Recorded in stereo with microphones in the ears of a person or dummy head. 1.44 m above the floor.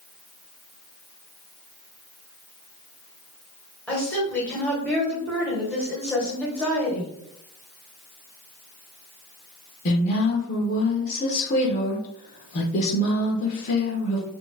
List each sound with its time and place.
3.9 s a woman speaking: 15° left (ahead or behind), 1.6 m
9.8 s a woman speaking: 45° left (ahead or behind), 1.0 m